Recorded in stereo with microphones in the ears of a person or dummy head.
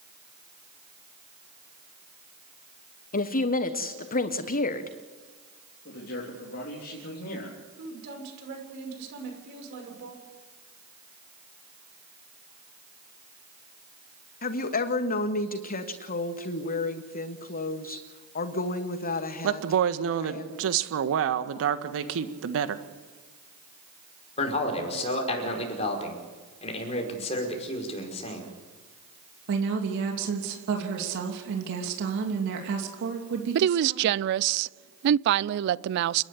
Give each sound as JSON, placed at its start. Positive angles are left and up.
{"t": 3.1, "sound": "a woman speaking", "side_deg": 45, "distance_m": 1.3}
{"t": 5.8, "sound": "a man speaking", "side_deg": 55, "distance_m": 3.5}
{"t": 7.8, "sound": "a woman speaking", "side_deg": -65, "distance_m": 6.0}
{"t": 14.4, "sound": "a woman speaking", "side_deg": 45, "distance_m": 1.7}
{"t": 19.4, "sound": "a woman speaking", "side_deg": -75, "distance_m": 1.4}
{"t": 24.4, "sound": "a man speaking", "side_deg": 35, "distance_m": 5.0}
{"t": 29.5, "sound": "a woman speaking", "side_deg": -70, "distance_m": 2.5}
{"t": 33.5, "sound": "a woman speaking", "side_deg": -65, "distance_m": 0.6}